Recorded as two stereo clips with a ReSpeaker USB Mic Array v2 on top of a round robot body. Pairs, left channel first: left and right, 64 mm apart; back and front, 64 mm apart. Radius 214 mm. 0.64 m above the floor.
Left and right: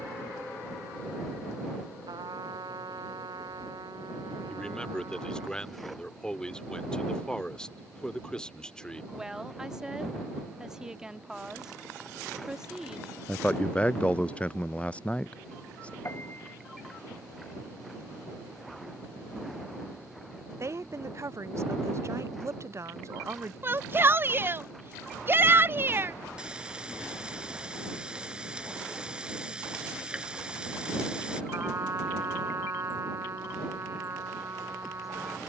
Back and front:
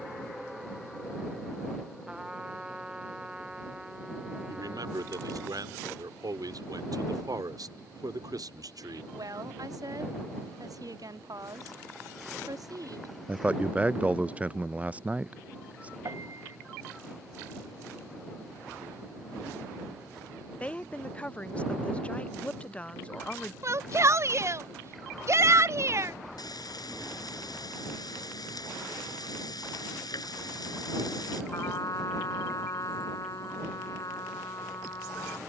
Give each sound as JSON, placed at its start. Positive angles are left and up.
{"t": 2.1, "sound": "a trumpet", "azimuth_deg": -80}
{"t": 4.5, "sound": "a man speaking", "azimuth_deg": 15}
{"t": 9.1, "sound": "a woman speaking", "azimuth_deg": -10}
{"t": 13.3, "sound": "a man speaking", "azimuth_deg": 45}
{"t": 16.1, "sound": "a piano", "azimuth_deg": 40}
{"t": 20.6, "sound": "a woman speaking", "azimuth_deg": -115}
{"t": 23.6, "sound": "a shout", "azimuth_deg": -35}
{"t": 26.4, "sound": "frying", "azimuth_deg": -165}
{"t": 31.5, "sound": "a trumpet", "azimuth_deg": -140}